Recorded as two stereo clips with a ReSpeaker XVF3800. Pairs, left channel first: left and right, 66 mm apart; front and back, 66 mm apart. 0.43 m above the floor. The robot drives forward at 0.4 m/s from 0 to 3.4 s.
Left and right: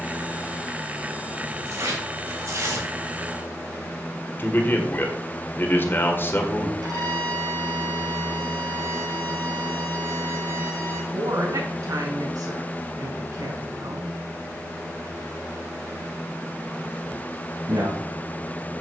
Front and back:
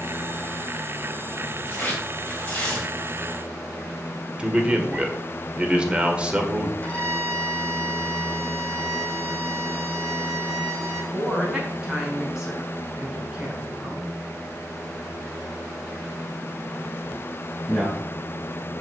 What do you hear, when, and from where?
1.6 s tearing paper: 60° right, 3 m; by 2.9 s 70° right, 3 m
4.4 s a man speaking: 115° left, 1.7 m
6.8 s a violin: 70° right, 4 m
11.1 s a woman speaking: 100° right, 4 m
17.7 s a man speaking: 95° right, 3.5 m